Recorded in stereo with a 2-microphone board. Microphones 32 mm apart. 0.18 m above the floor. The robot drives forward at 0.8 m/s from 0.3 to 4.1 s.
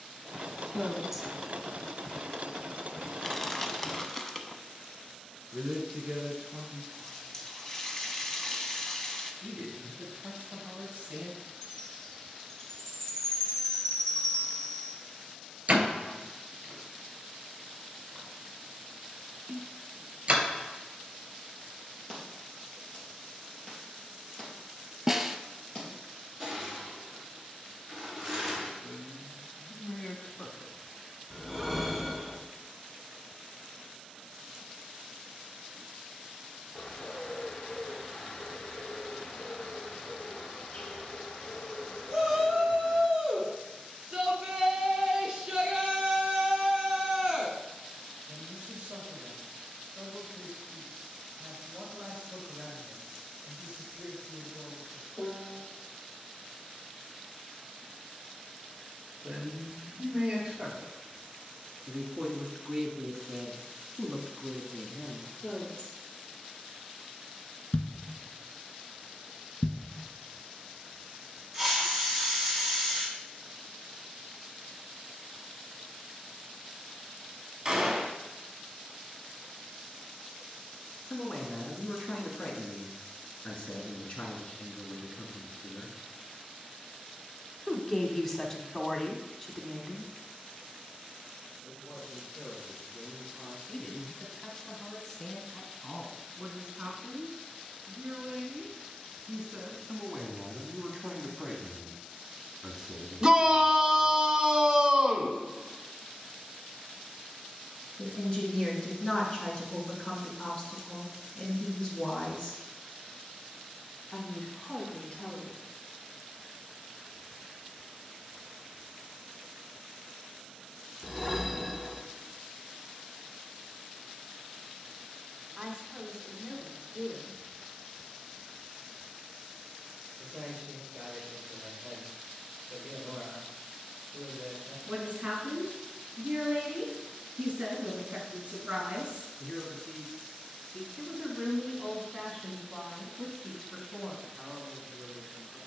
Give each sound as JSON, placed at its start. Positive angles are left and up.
{"t": 0.7, "sound": "a woman speaking", "side_deg": -10, "distance_m": 1.1}
{"t": 3.2, "sound": "crushing", "side_deg": 10, "distance_m": 0.6}
{"t": 5.5, "sound": "a man speaking", "side_deg": -45, "distance_m": 2.0}
{"t": 6.9, "sound": "a running tap", "side_deg": 20, "distance_m": 1.0}
{"t": 9.4, "sound": "a man speaking", "side_deg": -50, "distance_m": 3.5}
{"t": 11.6, "sound": "a chime", "side_deg": 30, "distance_m": 1.5}
{"t": 15.7, "sound": "a door slam", "side_deg": -45, "distance_m": 3.0}
{"t": 19.5, "sound": "a snare drum", "side_deg": -50, "distance_m": 0.6}
{"t": 22.1, "sound": "scissors", "side_deg": 25, "distance_m": 3.5}
{"t": 25.1, "sound": "a snare drum", "side_deg": -5, "distance_m": 0.7}
{"t": 26.4, "sound": "crushing", "side_deg": -10, "distance_m": 3.0}
{"t": 28.8, "sound": "a man speaking", "side_deg": 35, "distance_m": 1.2}
{"t": 31.3, "sound": "a whoosh", "side_deg": 0, "distance_m": 0.7}
{"t": 36.8, "sound": "a bird", "side_deg": 55, "distance_m": 2.5}
{"t": 42.1, "sound": "a shout", "side_deg": -25, "distance_m": 2.0}
{"t": 48.3, "sound": "a man speaking", "side_deg": -40, "distance_m": 3.5}
{"t": 55.2, "sound": "a piano", "side_deg": 20, "distance_m": 4.0}
{"t": 59.2, "sound": "a man speaking", "side_deg": -20, "distance_m": 3.5}
{"t": 61.9, "sound": "a woman speaking", "side_deg": -5, "distance_m": 1.6}
{"t": 65.4, "sound": "a woman speaking", "side_deg": 40, "distance_m": 3.5}
{"t": 67.7, "sound": "a thud", "side_deg": 50, "distance_m": 0.7}
{"t": 71.5, "sound": "a hiss", "side_deg": 0, "distance_m": 1.9}
{"t": 77.7, "sound": "a gunshot", "side_deg": -20, "distance_m": 1.1}
{"t": 81.1, "sound": "a man speaking", "side_deg": 50, "distance_m": 1.9}
{"t": 87.7, "sound": "a woman speaking", "side_deg": 15, "distance_m": 1.0}
{"t": 91.6, "sound": "a man speaking", "side_deg": 35, "distance_m": 2.5}
{"t": 93.7, "sound": "a man speaking", "side_deg": 30, "distance_m": 1.7}
{"t": 96.4, "sound": "a woman speaking", "side_deg": -40, "distance_m": 1.7}
{"t": 99.9, "sound": "a man speaking", "side_deg": -5, "distance_m": 1.0}
{"t": 103.2, "sound": "a shout", "side_deg": -25, "distance_m": 1.1}
{"t": 108.0, "sound": "a woman speaking", "side_deg": 25, "distance_m": 2.5}
{"t": 114.1, "sound": "a woman speaking", "side_deg": 40, "distance_m": 4.0}
{"t": 121.0, "sound": "a whoosh", "side_deg": 0, "distance_m": 0.7}
{"t": 125.6, "sound": "a woman speaking", "side_deg": -25, "distance_m": 1.2}
{"t": 130.2, "sound": "a man speaking", "side_deg": -35, "distance_m": 4.0}
{"t": 134.9, "sound": "a woman speaking", "side_deg": -50, "distance_m": 3.5}
{"t": 139.4, "sound": "a man speaking", "side_deg": 40, "distance_m": 2.5}
{"t": 141.0, "sound": "a woman speaking", "side_deg": 20, "distance_m": 2.0}
{"t": 144.2, "sound": "a man speaking", "side_deg": 20, "distance_m": 1.7}